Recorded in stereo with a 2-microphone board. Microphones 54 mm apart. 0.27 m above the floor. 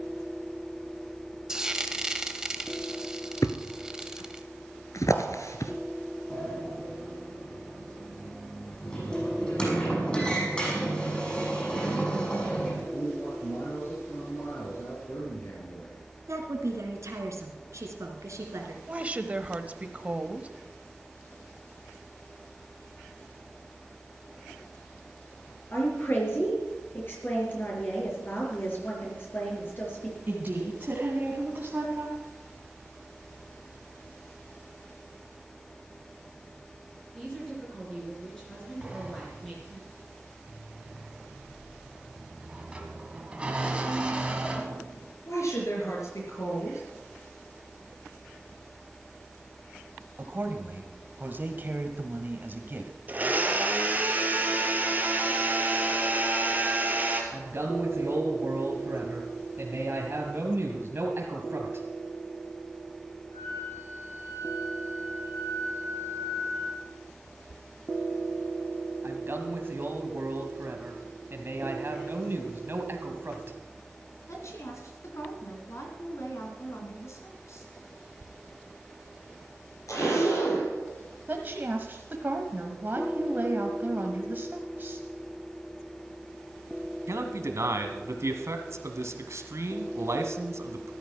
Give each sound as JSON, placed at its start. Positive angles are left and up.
{"t": 1.5, "sound": "frying", "side_deg": -10, "distance_m": 0.9}
{"t": 3.4, "sound": "a thud", "side_deg": 75, "distance_m": 1.2}
{"t": 6.3, "sound": "a sliding door", "side_deg": 20, "distance_m": 6.0}
{"t": 12.9, "sound": "a man speaking", "side_deg": 55, "distance_m": 3.5}
{"t": 16.3, "sound": "a woman speaking", "side_deg": -65, "distance_m": 3.0}
{"t": 18.9, "sound": "a woman speaking", "side_deg": -25, "distance_m": 1.0}
{"t": 25.7, "sound": "a woman speaking", "side_deg": 40, "distance_m": 5.0}
{"t": 30.3, "sound": "a woman speaking", "side_deg": -35, "distance_m": 2.5}
{"t": 37.1, "sound": "a woman speaking", "side_deg": 10, "distance_m": 4.5}
{"t": 38.8, "sound": "a sliding door", "side_deg": -20, "distance_m": 1.9}
{"t": 45.3, "sound": "a woman speaking", "side_deg": 65, "distance_m": 5.0}
{"t": 50.2, "sound": "a man speaking", "side_deg": -35, "distance_m": 1.6}
{"t": 53.1, "sound": "a blender", "side_deg": -30, "distance_m": 1.9}
{"t": 57.3, "sound": "a man speaking", "side_deg": -50, "distance_m": 1.9}
{"t": 63.3, "sound": "a flute", "side_deg": 85, "distance_m": 10.0}
{"t": 69.0, "sound": "a man speaking", "side_deg": -45, "distance_m": 2.5}
{"t": 74.3, "sound": "a woman speaking", "side_deg": 60, "distance_m": 3.5}
{"t": 79.9, "sound": "a zipper", "side_deg": 80, "distance_m": 6.0}
{"t": 81.3, "sound": "a woman speaking", "side_deg": -40, "distance_m": 1.3}
{"t": 87.1, "sound": "a man speaking", "side_deg": -60, "distance_m": 1.8}